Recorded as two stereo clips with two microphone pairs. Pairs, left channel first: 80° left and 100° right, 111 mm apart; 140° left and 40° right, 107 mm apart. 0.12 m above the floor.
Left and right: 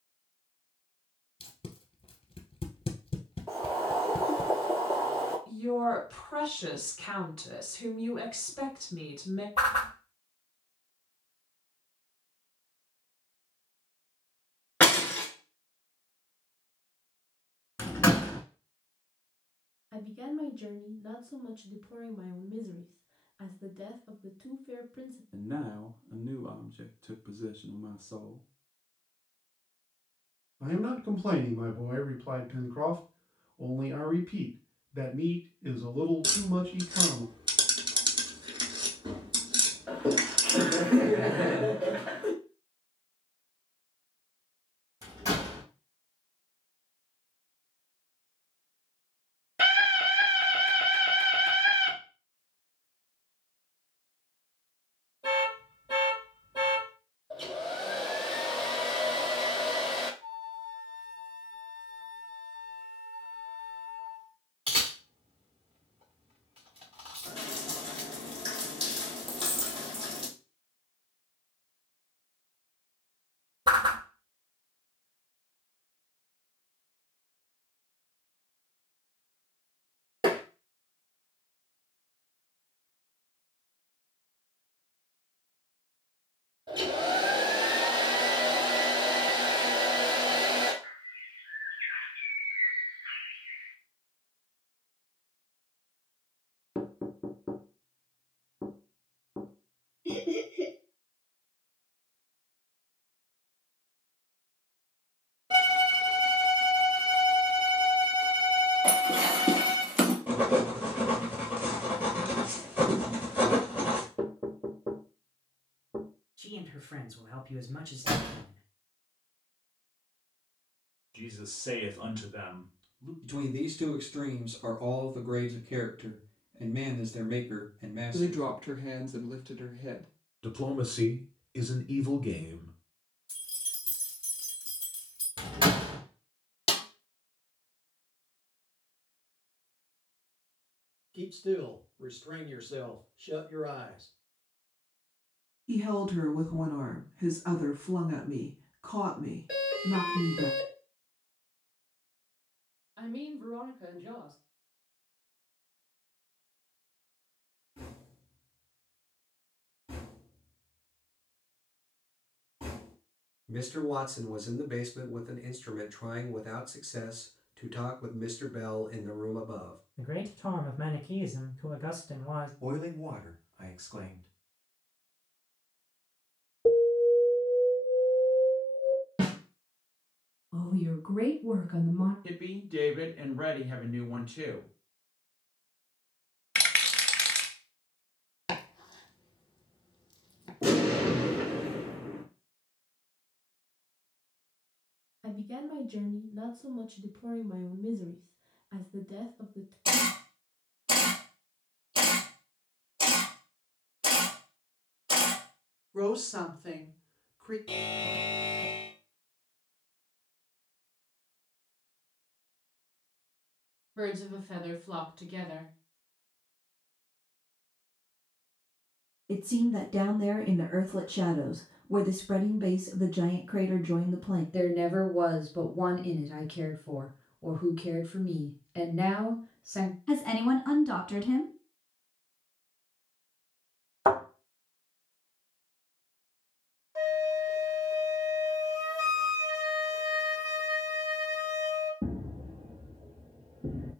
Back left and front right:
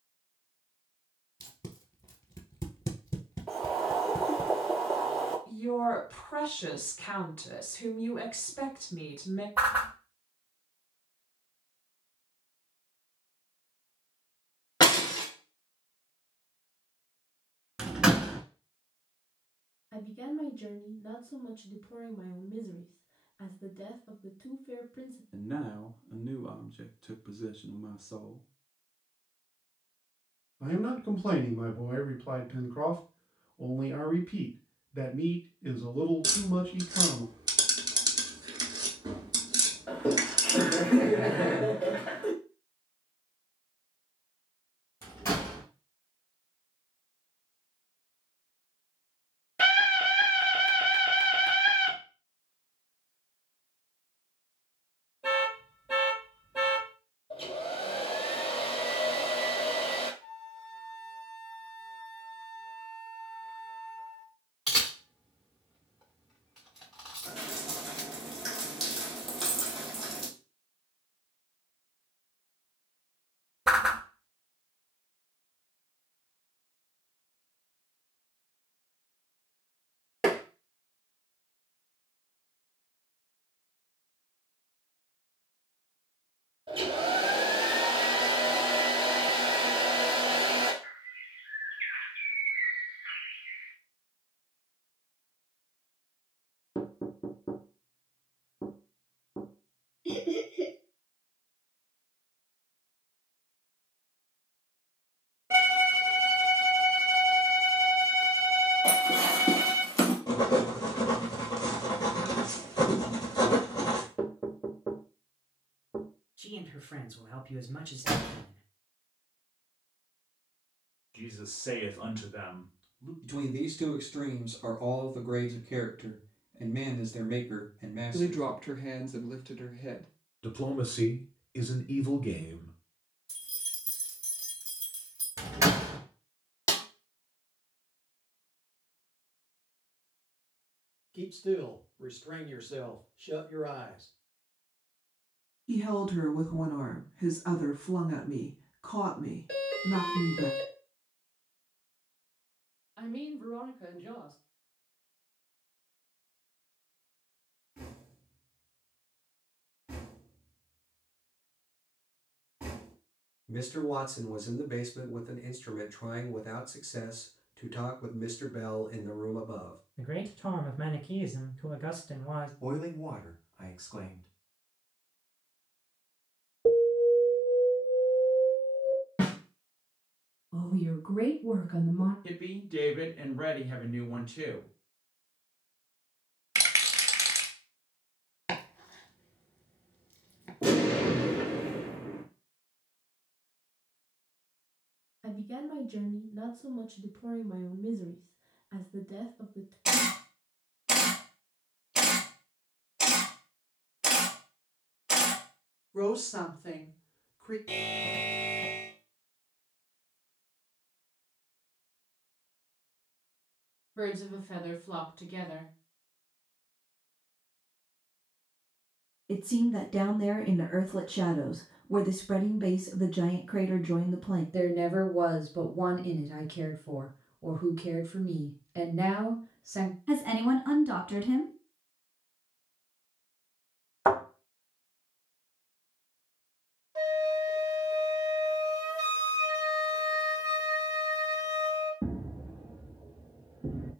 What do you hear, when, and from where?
1.4 s tape being pulled: 90° left, 0.9 m
3.5 s boiling: 135° right, 1.5 m
5.5 s a woman speaking: 150° left, 1.7 m
9.6 s a whoosh: 115° right, 1.9 m
14.8 s breaking glass: 145° left, 1.0 m
17.8 s a door slam: 40° left, 1.0 m
19.9 s a woman speaking: straight behind, 1.8 m
25.3 s a man speaking: 125° right, 1.1 m
30.6 s a man speaking: 155° right, 1.5 m
36.2 s tapping: 75° right, 0.8 m
39.9 s laughter: 165° right, 1.6 m
45.0 s a door slam: 155° right, 1.8 m
49.6 s a scream: 160° right, 2 m
55.2 s an alarm: 120° right, 2.5 m
57.3 s a hair dryer: 170° left, 0.8 m
60.2 s a flute: 140° right, 1.0 m
64.7 s a camera shutter: 130° right, 2 m
67.2 s dripping: 130° right, 1.9 m
69.3 s a dropped coin: 135° right, 1.0 m
73.7 s a whoosh: 125° right, 0.8 m
80.2 s tapping: 135° right, 0.9 m
86.7 s a hair dryer: 60° right, 0.8 m
90.8 s a bird: 95° right, 1.6 m
96.8 s knocking: straight behind, 1.4 m
100.0 s laughter: 140° right, 1.3 m
105.5 s a violin: 90° right, 1.3 m
108.8 s dishes clattering: 170° right, 1.6 m
110.3 s writing: 170° right, 1.0 m
114.2 s knocking: 115° right, 1.8 m
116.4 s a man speaking: 100° right, 1.9 m
118.0 s a door slam: 125° right, 2 m
121.1 s a man speaking: 115° right, 2 m
123.2 s a man speaking: 115° right, 2.5 m
128.1 s a woman speaking: 135° right, 1.8 m
130.4 s a man speaking: 175° right, 1.1 m
133.3 s keys jangling: 140° right, 2.5 m
135.4 s a door slam: 85° right, 1.1 m
136.7 s a snare drum: 85° left, 0.7 m
141.1 s a man speaking: 125° right, 2.5 m
145.7 s a woman speaking: 145° right, 1.2 m
149.5 s a doorbell: 165° right, 2 m
153.0 s a woman speaking: 140° right, 2.5 m
157.8 s knocking: 115° right, 2 m
163.5 s a man speaking: straight behind, 1.3 m
170.0 s a man speaking: 80° left, 1.7 m
172.6 s a man speaking: 145° right, 2.5 m
176.7 s an alarm: 120° right, 3 m
179.2 s a snare drum: 145° right, 2 m
180.5 s a woman speaking: 140° left, 1.4 m
182.2 s a woman speaking: 155° right, 1.7 m
186.6 s a rattle: 5° left, 0.7 m
188.5 s chopping: 85° left, 0.9 m
190.6 s an explosion: 155° right, 1.9 m
195.2 s a woman speaking: 80° right, 1.7 m
199.8 s a camera shutter: 125° right, 1.2 m
205.9 s a woman speaking: straight behind, 1.4 m
207.7 s a buzzer: 90° left, 0.9 m
214.0 s a woman speaking: 170° right, 1.9 m
219.3 s a woman speaking: 135° right, 1.2 m
224.5 s a woman speaking: 35° right, 1.3 m
230.1 s a woman speaking: 10° left, 1.1 m
234.1 s a thud: 145° right, 2 m
236.9 s a flute: 55° right, 1.1 m
242.0 s footsteps: 130° right, 1.2 m; by 243.9 s 115° right, 2.5 m